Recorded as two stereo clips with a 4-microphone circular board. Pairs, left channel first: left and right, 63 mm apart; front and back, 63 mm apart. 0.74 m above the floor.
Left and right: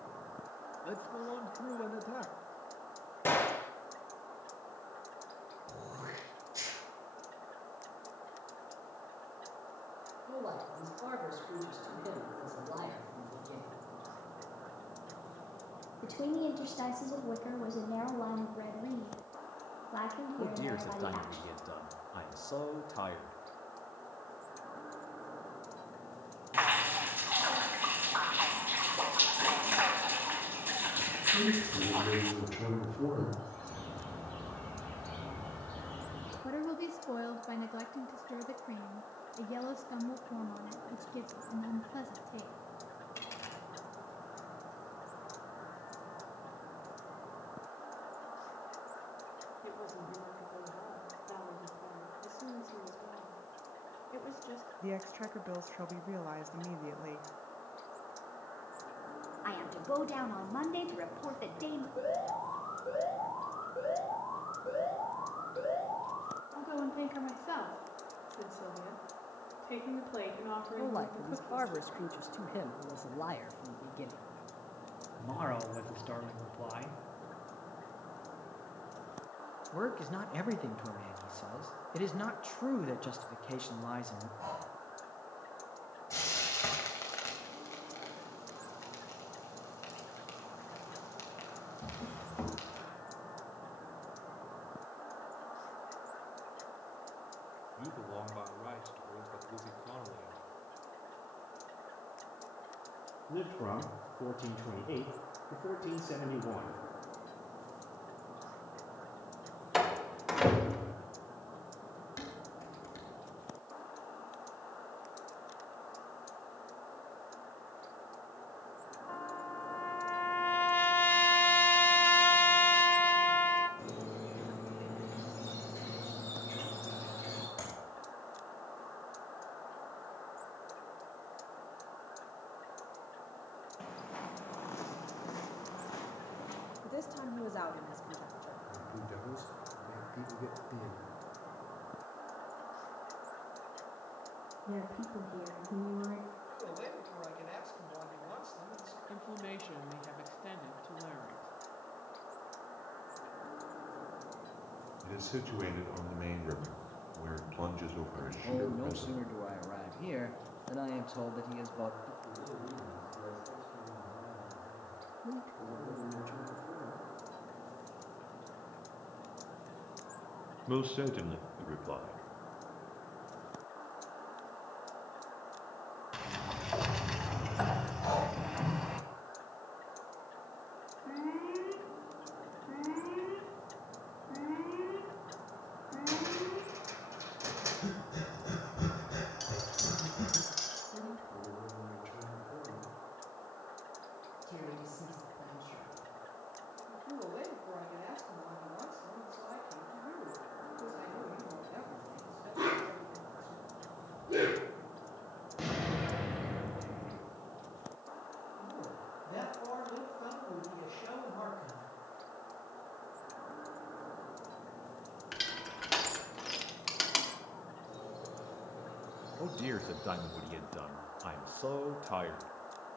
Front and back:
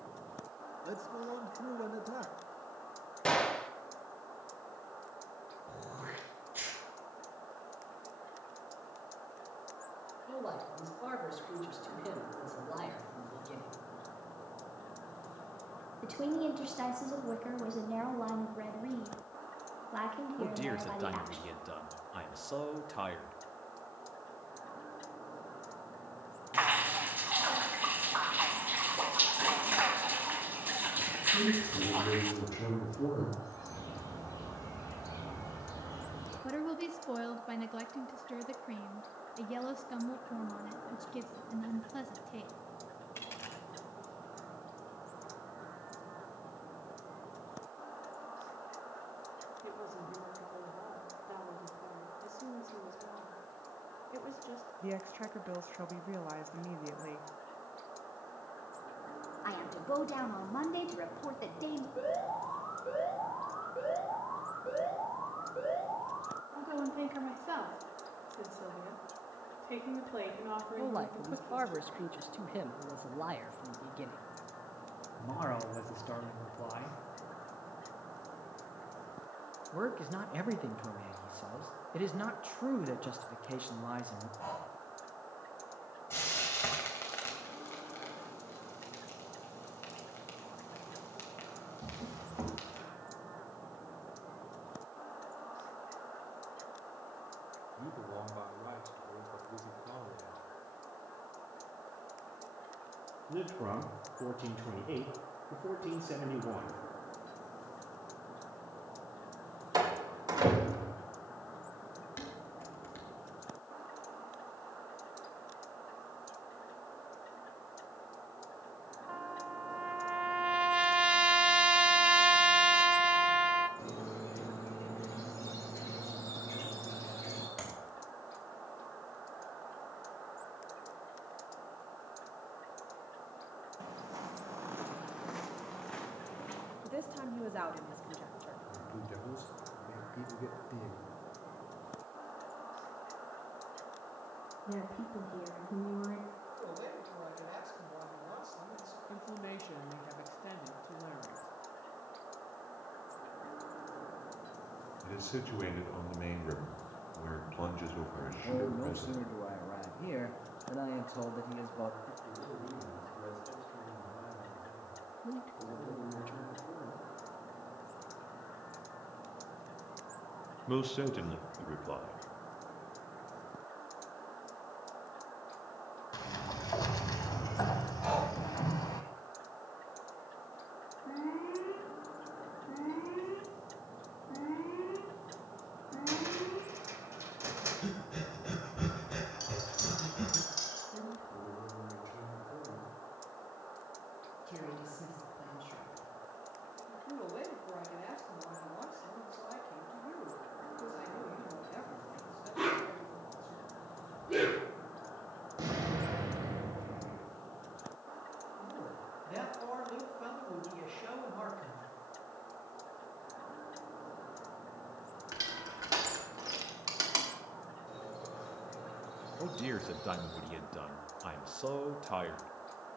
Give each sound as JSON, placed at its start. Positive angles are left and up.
{"t": 0.8, "sound": "a man speaking", "azimuth_deg": 150, "distance_m": 1.1}
{"t": 3.2, "sound": "a gunshot", "azimuth_deg": 65, "distance_m": 1.3}
{"t": 5.7, "sound": "throat clearing", "azimuth_deg": -120, "distance_m": 3.0}
{"t": 10.3, "sound": "a man speaking", "azimuth_deg": -95, "distance_m": 3.5}
{"t": 16.0, "sound": "a woman speaking", "azimuth_deg": 100, "distance_m": 1.4}
{"t": 20.4, "sound": "a man speaking", "azimuth_deg": 90, "distance_m": 1.0}
{"t": 26.5, "sound": "dripping", "azimuth_deg": -135, "distance_m": 0.7}
{"t": 31.3, "sound": "a man speaking", "azimuth_deg": 5, "distance_m": 5.0}
{"t": 33.4, "sound": "a bird", "azimuth_deg": 25, "distance_m": 7.5}
{"t": 36.4, "sound": "a woman speaking", "azimuth_deg": 80, "distance_m": 1.0}
{"t": 43.1, "sound": "a dropped coin", "azimuth_deg": 50, "distance_m": 1.1}
{"t": 49.6, "sound": "a woman speaking", "azimuth_deg": 135, "distance_m": 2.0}
{"t": 54.8, "sound": "a woman speaking", "azimuth_deg": -135, "distance_m": 0.6}
{"t": 59.4, "sound": "a woman speaking", "azimuth_deg": 35, "distance_m": 1.5}
{"t": 62.0, "sound": "an alarm", "azimuth_deg": 65, "distance_m": 4.0}
{"t": 66.5, "sound": "a woman speaking", "azimuth_deg": 135, "distance_m": 2.0}
{"t": 70.8, "sound": "a man speaking", "azimuth_deg": 125, "distance_m": 0.7}
{"t": 75.2, "sound": "a man speaking", "azimuth_deg": 25, "distance_m": 1.7}
{"t": 79.7, "sound": "a man speaking", "azimuth_deg": 145, "distance_m": 1.1}
{"t": 84.4, "sound": "breathing", "azimuth_deg": -55, "distance_m": 3.5}
{"t": 86.1, "sound": "frying", "azimuth_deg": 50, "distance_m": 2.5}
{"t": 91.8, "sound": "a drawer", "azimuth_deg": 150, "distance_m": 1.9}
{"t": 97.8, "sound": "a man speaking", "azimuth_deg": 180, "distance_m": 1.6}
{"t": 103.3, "sound": "a man speaking", "azimuth_deg": 125, "distance_m": 1.5}
{"t": 109.7, "sound": "a door slam", "azimuth_deg": -175, "distance_m": 2.5}
{"t": 112.2, "sound": "dishes clattering", "azimuth_deg": 50, "distance_m": 2.5}
{"t": 119.1, "sound": "a trumpet", "azimuth_deg": 120, "distance_m": 0.7}
{"t": 123.8, "sound": "a squeak", "azimuth_deg": 40, "distance_m": 2.5}
{"t": 127.6, "sound": "tapping", "azimuth_deg": 85, "distance_m": 4.5}
{"t": 133.8, "sound": "footsteps", "azimuth_deg": 170, "distance_m": 2.0}
{"t": 136.8, "sound": "a woman speaking", "azimuth_deg": 115, "distance_m": 1.2}
{"t": 138.7, "sound": "a man speaking", "azimuth_deg": 50, "distance_m": 1.8}
{"t": 144.7, "sound": "a woman speaking", "azimuth_deg": -65, "distance_m": 1.4}
{"t": 146.3, "sound": "a man speaking", "azimuth_deg": 170, "distance_m": 3.0}
{"t": 149.1, "sound": "a woman speaking", "azimuth_deg": 25, "distance_m": 1.3}
{"t": 155.0, "sound": "a man speaking", "azimuth_deg": -50, "distance_m": 1.9}
{"t": 158.1, "sound": "a man speaking", "azimuth_deg": 15, "distance_m": 1.3}
{"t": 162.2, "sound": "a man speaking", "azimuth_deg": 90, "distance_m": 8.5}
{"t": 165.2, "sound": "a man speaking", "azimuth_deg": -60, "distance_m": 1.1}
{"t": 170.7, "sound": "a man speaking", "azimuth_deg": -90, "distance_m": 0.9}
{"t": 176.1, "sound": "a sliding door", "azimuth_deg": -10, "distance_m": 1.2}
{"t": 178.0, "sound": "breathing", "azimuth_deg": 105, "distance_m": 5.0}
{"t": 181.0, "sound": "an alarm", "azimuth_deg": 15, "distance_m": 4.0}
{"t": 186.1, "sound": "a cupboard door", "azimuth_deg": -135, "distance_m": 1.3}
{"t": 187.8, "sound": "breathing", "azimuth_deg": 80, "distance_m": 3.0}
{"t": 189.4, "sound": "cutlery clinking", "azimuth_deg": 0, "distance_m": 2.5}
{"t": 190.9, "sound": "a man speaking", "azimuth_deg": -170, "distance_m": 6.5}
{"t": 194.4, "sound": "a woman speaking", "azimuth_deg": 95, "distance_m": 8.5}
{"t": 196.9, "sound": "a man speaking", "azimuth_deg": -60, "distance_m": 1.7}
{"t": 202.6, "sound": "a whoosh", "azimuth_deg": -100, "distance_m": 3.5}
{"t": 205.6, "sound": "an explosion", "azimuth_deg": 180, "distance_m": 3.5}
{"t": 208.6, "sound": "a man speaking", "azimuth_deg": 100, "distance_m": 7.5}
{"t": 215.3, "sound": "crushing", "azimuth_deg": 180, "distance_m": 2.0}
{"t": 217.9, "sound": "a squeak", "azimuth_deg": 90, "distance_m": 9.0}
{"t": 219.4, "sound": "a man speaking", "azimuth_deg": -120, "distance_m": 0.8}